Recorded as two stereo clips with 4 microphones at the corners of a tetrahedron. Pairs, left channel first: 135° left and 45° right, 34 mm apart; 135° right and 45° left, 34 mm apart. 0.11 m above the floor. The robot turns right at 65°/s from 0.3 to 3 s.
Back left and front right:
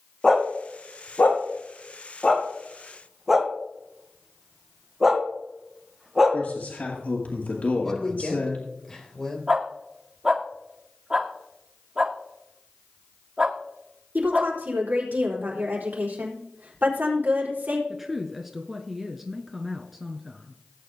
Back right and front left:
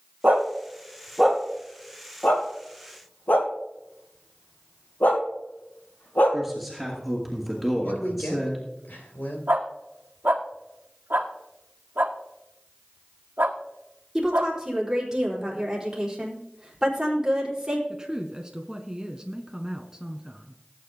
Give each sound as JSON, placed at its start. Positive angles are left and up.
{"t": 0.2, "sound": "a dog barking", "azimuth_deg": 65, "distance_m": 2.5}
{"t": 6.3, "sound": "a man speaking", "azimuth_deg": 130, "distance_m": 2.5}
{"t": 7.8, "sound": "a man speaking", "azimuth_deg": -150, "distance_m": 3.5}
{"t": 9.5, "sound": "a dog barking", "azimuth_deg": 20, "distance_m": 2.0}
{"t": 14.2, "sound": "a woman speaking", "azimuth_deg": -30, "distance_m": 4.5}
{"t": 17.9, "sound": "a woman speaking", "azimuth_deg": 30, "distance_m": 1.0}